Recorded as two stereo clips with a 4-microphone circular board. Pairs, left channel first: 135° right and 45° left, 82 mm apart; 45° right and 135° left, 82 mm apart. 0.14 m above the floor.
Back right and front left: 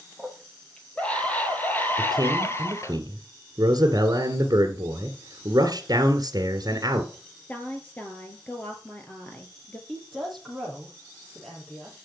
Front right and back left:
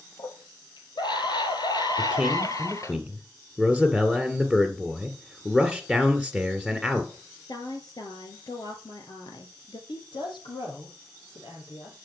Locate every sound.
0.2 s a scream: 55° right, 4 m; by 3.0 s 90° right, 2 m
2.0 s a man speaking: 40° left, 1.9 m
7.5 s a woman speaking: 70° right, 3 m
9.9 s a woman speaking: 50° right, 5 m